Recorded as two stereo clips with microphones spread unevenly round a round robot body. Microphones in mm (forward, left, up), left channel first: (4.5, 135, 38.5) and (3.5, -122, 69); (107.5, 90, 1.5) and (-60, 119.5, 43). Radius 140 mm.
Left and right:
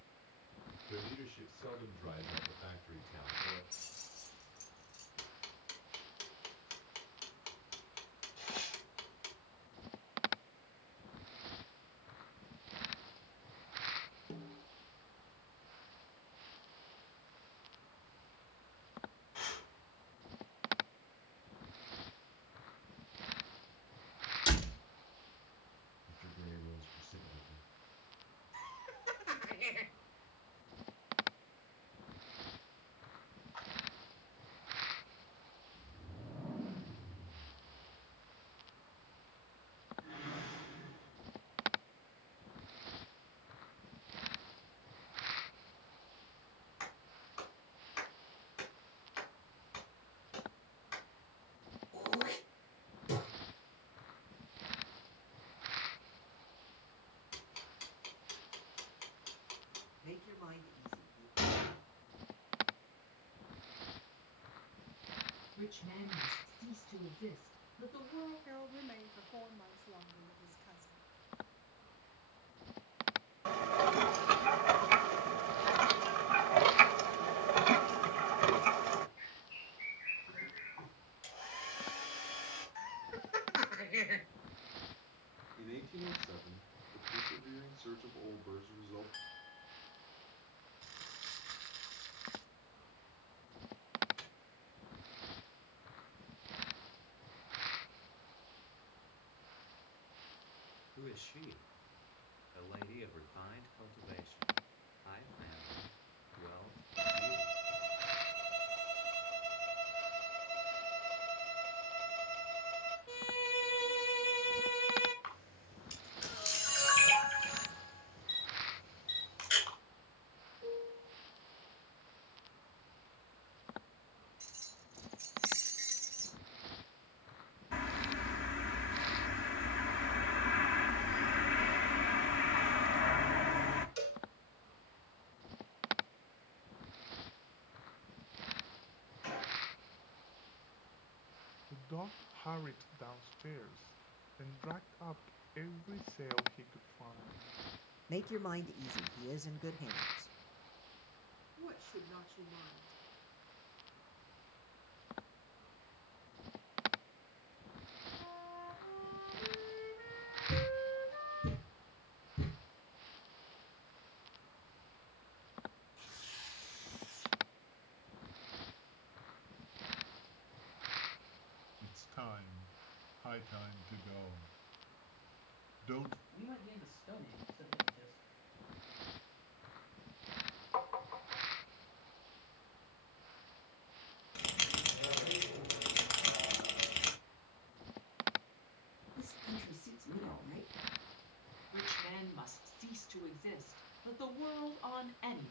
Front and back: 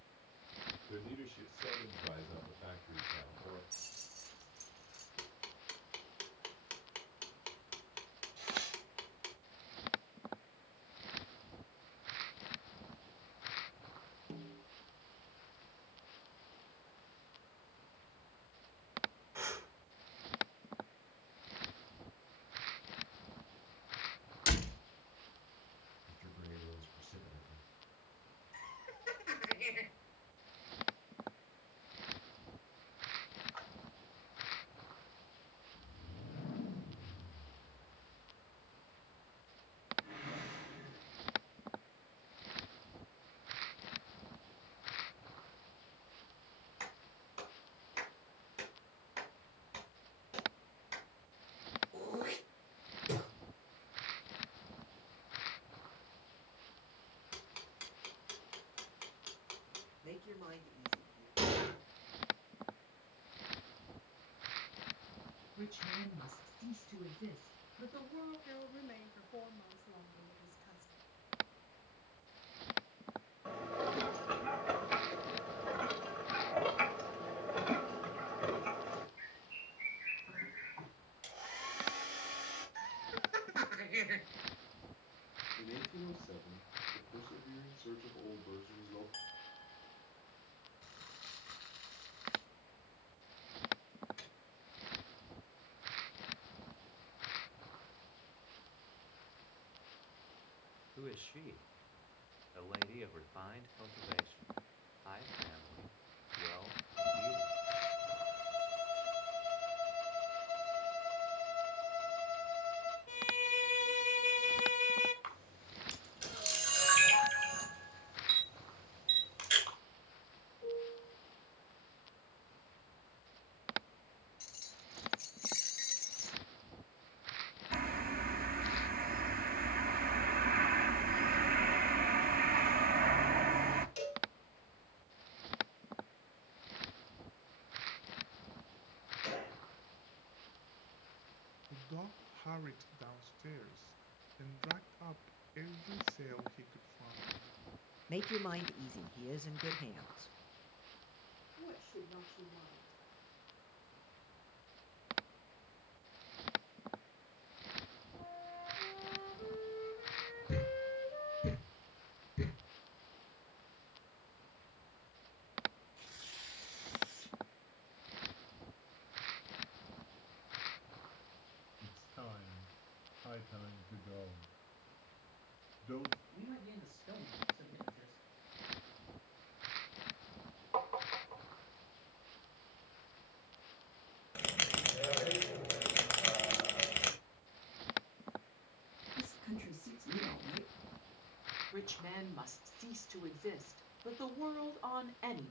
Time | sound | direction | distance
0.9 | a man speaking | 115° left | 7 m
3.7 | keys jangling | 150° left | 7 m
5.2 | ticking | 70° left | 1.9 m
8.4 | tearing paper | 150° left | 3.5 m
14.3 | a snare drum | 125° left | 1.1 m
19.4 | breathing | 100° left | 0.9 m
24.5 | a door slam | 15° left | 2.5 m
26.1 | a man speaking | 140° left | 5.5 m
28.5 | laughter | 25° left | 3 m
33.5 | a clap | 90° left | 6 m
35.7 | a whoosh | straight ahead | 0.7 m
40.0 | a whoosh | 135° left | 7 m
46.8 | a clap | 120° left | 5.5 m
51.9 | throat clearing | 130° left | 6.5 m
57.3 | ticking | 90° left | 5 m
60.0 | a woman speaking | 115° left | 7.5 m
61.4 | a gunshot | 115° left | 2.0 m
65.6 | a woman speaking | 140° left | 7 m
68.5 | a woman speaking | straight ahead | 1.7 m
73.5 | dishes clattering | 100° right | 0.5 m
79.2 | a bird | 100° left | 6 m
81.2 | a hair dryer | 130° left | 7 m
82.8 | laughter | 145° left | 1.5 m
85.6 | a man speaking | straight ahead | 2 m
89.1 | a clink | 50° left | 0.9 m
90.8 | crumpling | 60° right | 1.3 m
94.2 | a microwave | 5° left | 3 m
101.0 | a man speaking | 75° left | 1.3 m
107.0 | a violin | 25° right | 1.4 m
113.1 | a violin | 25° left | 1.1 m
115.2 | a camera shutter | 130° left | 4 m
120.6 | a piano | 35° right | 1.9 m
124.4 | keys jangling | 5° right | 0.6 m
127.7 | a bird | 140° left | 0.7 m
134.0 | a cowbell | 35° left | 4 m
139.2 | a gunshot | 125° left | 7 m
141.7 | a man speaking | 170° left | 0.6 m
148.1 | a woman speaking | 35° left | 0.6 m
151.6 | a woman speaking | 45° right | 2 m
158.2 | a flute | 45° left | 3 m
160.5 | a thud | 20° left | 1.6 m
166.0 | tearing paper | 105° left | 6 m
171.8 | a man speaking | 85° right | 0.7 m
176.3 | a man speaking | 145° left | 1.8 m
180.7 | tapping | 110° left | 0.7 m
184.3 | a bell | 70° left | 1.5 m
189.2 | a woman speaking | 105° left | 6.5 m
191.7 | a woman speaking | 95° left | 2.5 m